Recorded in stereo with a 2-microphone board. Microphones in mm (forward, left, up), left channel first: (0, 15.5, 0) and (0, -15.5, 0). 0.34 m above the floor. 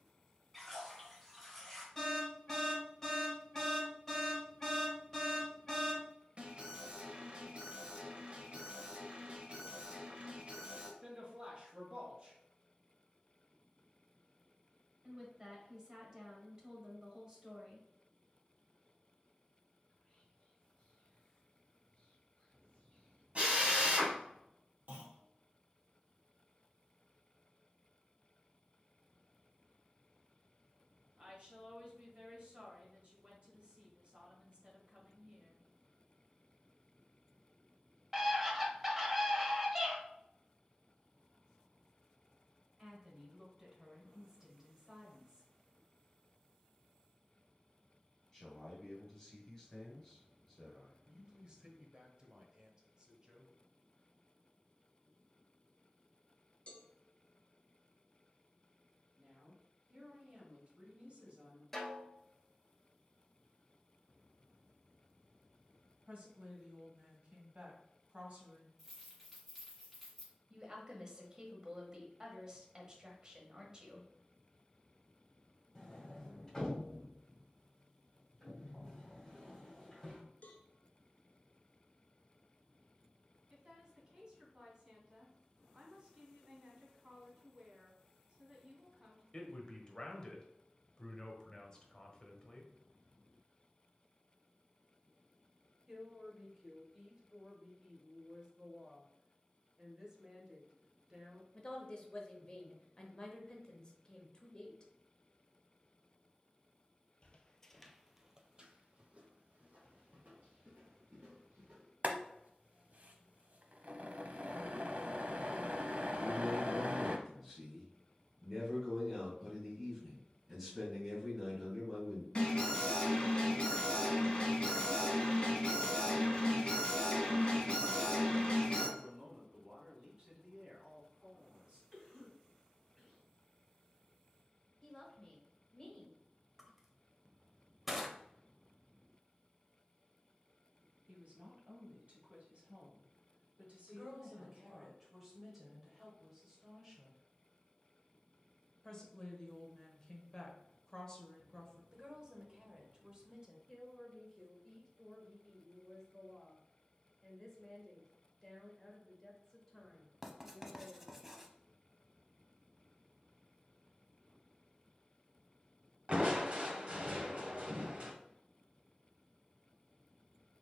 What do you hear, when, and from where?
0.5 s a splash: centre (ahead or behind), 1.3 m
1.9 s an alarm: 10° left (ahead or behind), 1.8 m
6.4 s an alarm: 45° right (ahead or behind), 0.9 m
11.0 s a man speaking: 40° right (ahead or behind), 1.4 m
15.0 s a woman speaking: 25° right (ahead or behind), 1.7 m
19.9 s whispering: 25° left (ahead or behind), 1.4 m
23.4 s a drill: 45° right (ahead or behind), 1.6 m
24.9 s a clunk: 80° right, 1.8 m
31.2 s a woman speaking: 40° right (ahead or behind), 1.8 m
38.1 s a scream: 15° right (ahead or behind), 1.2 m
42.8 s a woman speaking: 20° right (ahead or behind), 1.6 m
48.3 s a man speaking: 15° left (ahead or behind), 1.7 m
51.0 s a man speaking: 30° right (ahead or behind), 1.2 m
56.7 s a cowbell: 40° left (ahead or behind), 0.9 m
59.1 s a woman speaking: 45° right (ahead or behind), 1.7 m
61.7 s a snare drum: 10° left (ahead or behind), 1.3 m
66.1 s a woman speaking: 60° right (ahead or behind), 1.9 m
68.8 s keys jangling: centre (ahead or behind), 2.5 m
70.5 s a woman speaking: 30° right (ahead or behind), 1.2 m
75.8 s a sliding door: 15° left (ahead or behind), 2 m
80.4 s a cowbell: 65° left (ahead or behind), 1.1 m
83.5 s a woman speaking: 30° right (ahead or behind), 2 m
89.3 s a man speaking: 25° left (ahead or behind), 1.1 m
95.9 s a woman speaking: 25° right (ahead or behind), 1.0 m
101.5 s a woman speaking: 30° left (ahead or behind), 0.9 m
107.2 s footsteps: 45° left (ahead or behind), 0.6 m; by 111.9 s 65° right (ahead or behind), 2.5 m
112.0 s boiling: 60° right (ahead or behind), 0.7 m
116.2 s a man speaking: 5° right (ahead or behind), 1.8 m
122.3 s an alarm: 35° left (ahead or behind), 1.7 m
129.0 s a man speaking: 25° right (ahead or behind), 2 m
131.9 s a cough: centre (ahead or behind), 2 m
134.8 s a woman speaking: 20° left (ahead or behind), 1.3 m
136.6 s crushing: 5° right (ahead or behind), 0.8 m
141.1 s a woman speaking: 60° right (ahead or behind), 1.9 m
143.9 s a woman speaking: 10° right (ahead or behind), 1.5 m
148.8 s a woman speaking: 25° left (ahead or behind), 1.1 m
151.9 s a woman speaking: 30° right (ahead or behind), 1.0 m
153.7 s a woman speaking: 15° left (ahead or behind), 1.1 m
160.2 s writing: 10° right (ahead or behind), 0.6 m
166.1 s crushing: 50° right (ahead or behind), 1.2 m